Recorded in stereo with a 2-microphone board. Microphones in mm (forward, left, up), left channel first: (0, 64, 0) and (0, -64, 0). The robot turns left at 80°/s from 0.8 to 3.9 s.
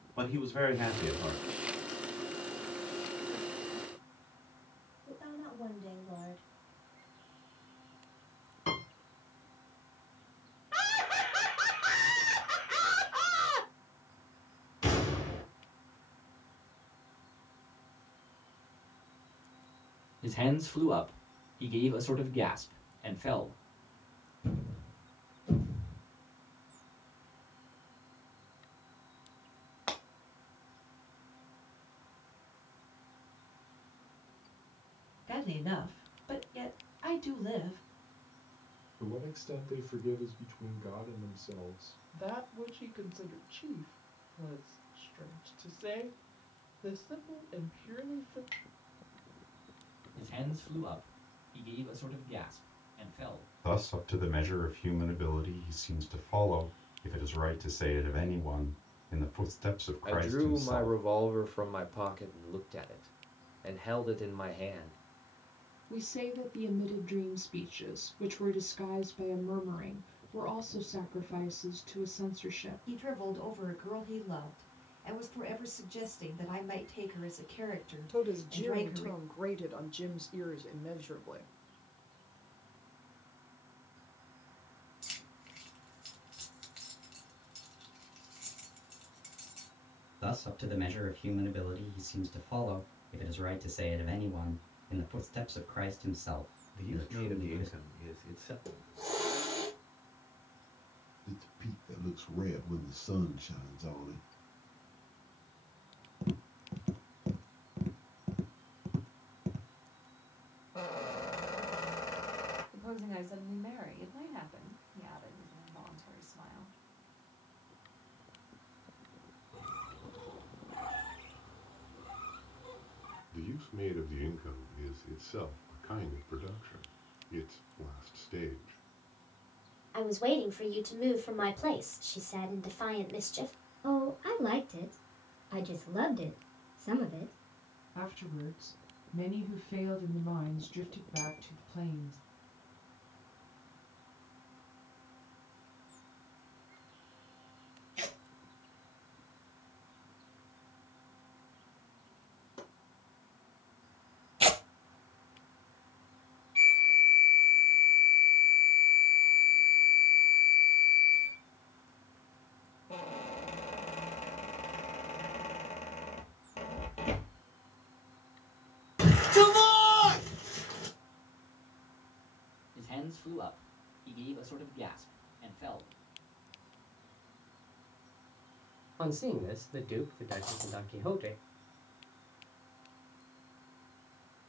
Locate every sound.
0.2 s a man speaking: 20° left, 2.5 m; by 1.4 s 30° right, 2.5 m
5.1 s a woman speaking: 10° left (ahead or behind), 1.6 m
8.7 s a piano: 65° left (ahead or behind), 2.5 m
10.7 s laughter: 5° left (ahead or behind), 1.1 m
14.8 s an explosion: 30° left (ahead or behind), 2.5 m
20.2 s a man speaking: 25° left (ahead or behind), 2 m
24.4 s a thud: 30° left (ahead or behind), 1.3 m
29.9 s breaking glass: 10° left (ahead or behind), 1.0 m
35.3 s a woman speaking: 25° left (ahead or behind), 2.5 m
39.0 s a man speaking: 25° right (ahead or behind), 1.3 m
42.1 s a woman speaking: 10° right (ahead or behind), 1.5 m
48.5 s tapping: 40° left (ahead or behind), 1.6 m
50.2 s a man speaking: 60° right (ahead or behind), 2 m
53.6 s a man speaking: 30° left (ahead or behind), 3 m
60.0 s a man speaking: centre (ahead or behind), 0.8 m
65.9 s a woman speaking: 65° left (ahead or behind), 2.5 m
72.9 s a woman speaking: 45° left (ahead or behind), 2.5 m
78.1 s a woman speaking: 10° left (ahead or behind), 0.8 m
85.0 s keys jangling: centre (ahead or behind), 1.6 m
90.2 s a man speaking: 50° right (ahead or behind), 2.5 m
96.7 s a man speaking: 10° left (ahead or behind), 1.5 m
98.7 s a hiss: 30° right (ahead or behind), 1.2 m
101.3 s a man speaking: 30° left (ahead or behind), 1.5 m
106.2 s tapping: 65° right (ahead or behind), 0.6 m
110.8 s a squeak: 30° left (ahead or behind), 1.1 m
112.7 s a woman speaking: 25° right (ahead or behind), 1.5 m
119.5 s a squeak: 45° left (ahead or behind), 0.6 m
123.3 s a man speaking: 45° left (ahead or behind), 2.5 m
129.9 s a woman speaking: 20° left (ahead or behind), 2.5 m
133.8 s a woman speaking: 40° right (ahead or behind), 1.6 m
137.9 s a woman speaking: 50° left (ahead or behind), 1.3 m
141.2 s a clink: 65° right (ahead or behind), 1.5 m
148.0 s tearing paper: 70° right (ahead or behind), 0.7 m
152.6 s chopping: 40° left (ahead or behind), 2 m
154.4 s tearing paper: 50° right (ahead or behind), 0.5 m
156.6 s a flute: 55° right (ahead or behind), 1.1 m
162.9 s a squeak: 65° left (ahead or behind), 0.7 m
169.0 s a shout: 25° left (ahead or behind), 3 m
172.8 s a man speaking: 35° left (ahead or behind), 2.5 m
179.0 s a man speaking: 20° right (ahead or behind), 1.2 m
180.3 s a dropped coin: 45° left (ahead or behind), 2.5 m